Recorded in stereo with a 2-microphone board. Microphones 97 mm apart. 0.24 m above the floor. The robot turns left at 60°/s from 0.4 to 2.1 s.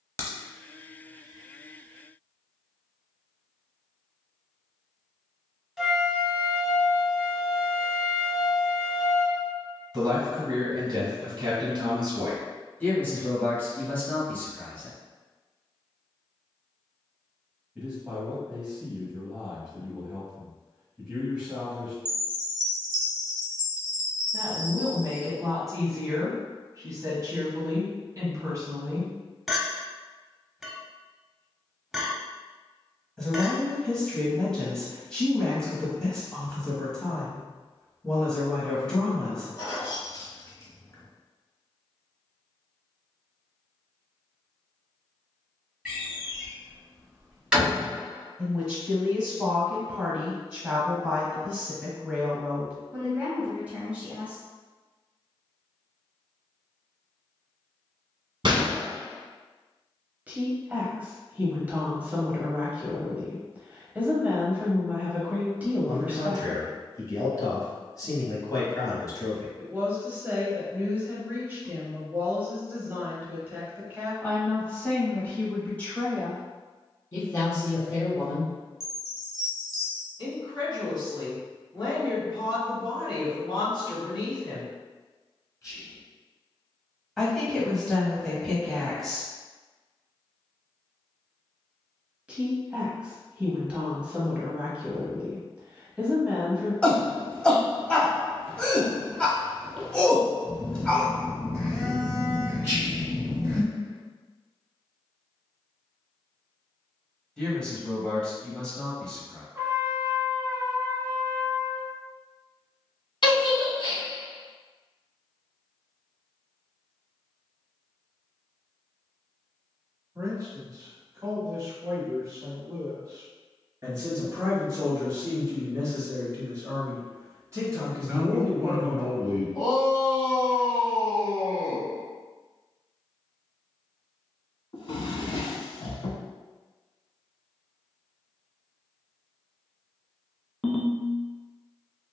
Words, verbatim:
The Life, Career, and Death of Captain Thomas White. Dear Missus Robards, you must not be surprising. It is by what they see with your lives that you will help them. If you yourselves are That will make it lots easier, she said cheerfully, impersonally. As a writer of history and legends, she ranks with the best authors of her time, while as a writer of dramas, in which Phileas Fogg and party travel by the Pacific Railroad. When the grandmother returned, she asked, T X, he went on somewhat oracularly, is a man for whom I have a great deal of On the respect. contrary, he galloped off, seemingly quite proud of his trophy. It was to say that news had reached him of Wallace's design to attack the cap. I am not saying that he would betray us. If thou see a fair woman. Incredulously, Lanyard pawed the body of the monster beneath him. Gee. I think it was done with a pickaxe. T X, he went on somewhat oracularly, is a man for... Gee. Dear Missus Robards, you must not be surprised. For instance, call this waiter Saint Louis. And since a private soldier seemed to be necessary to this army, TikTok is now the only one of them. Only. Oh!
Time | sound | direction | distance
0.2 | a crack | 25° left (ahead or behind) | 0.6 m
5.8 | a flute | centre (ahead or behind) | 0.9 m
9.9 | a man speaking | 50° right (ahead or behind) | 1.8 m
12.8 | a man speaking | 15° left (ahead or behind) | 1.3 m
17.8 | a man speaking | 10° right (ahead or behind) | 1.2 m
22.1 | a chime | 50° right (ahead or behind) | 0.7 m
24.3 | a woman speaking | 35° right (ahead or behind) | 1.5 m
29.5 | a clink | centre (ahead or behind) | 0.6 m
33.2 | a woman speaking | 5° left (ahead or behind) | 1.1 m
39.6 | keys jangling | 35° left (ahead or behind) | 1.3 m
45.9 | a door slam | 10° right (ahead or behind) | 1.4 m
48.4 | a woman speaking | 10° right (ahead or behind) | 1.1 m
52.9 | a woman speaking | 15° right (ahead or behind) | 1.5 m
58.4 | a gunshot | 60° right (ahead or behind) | 0.9 m
60.3 | a woman speaking | 20° right (ahead or behind) | 1.0 m
65.9 | a man speaking | 40° left (ahead or behind) | 1.1 m
69.6 | a woman speaking | 20° right (ahead or behind) | 1.0 m
74.2 | a woman speaking | 15° left (ahead or behind) | 1.2 m
77.1 | a man speaking | 30° left (ahead or behind) | 1.4 m
78.8 | a chime | 5° right (ahead or behind) | 0.6 m
80.2 | a woman speaking | 55° left (ahead or behind) | 1.9 m
85.6 | whispering | 35° left (ahead or behind) | 1.4 m
87.2 | a woman speaking | centre (ahead or behind) | 1.2 m
92.3 | a woman speaking | 15° right (ahead or behind) | 1.2 m
96.8 | a shout | 10° left (ahead or behind) | 1.0 m
100.4 | a phone buzzing | 5° left (ahead or behind) | 1.6 m
102.6 | whispering | 25° right (ahead or behind) | 1.5 m
107.4 | a man speaking | 10° left (ahead or behind) | 1.0 m
109.5 | a trumpet | 25° right (ahead or behind) | 0.8 m
113.2 | a giggle | 60° left (ahead or behind) | 1.6 m
120.2 | a man speaking | 35° right (ahead or behind) | 1.4 m
123.8 | a man speaking | 35° right (ahead or behind) | 1.8 m
128.1 | a man speaking | 25° right (ahead or behind) | 1.0 m
129.6 | a shout | 40° left (ahead or behind) | 1.4 m
134.7 | a drawer | 70° left (ahead or behind) | 0.6 m
140.6 | a ringtone | 5° left (ahead or behind) | 0.7 m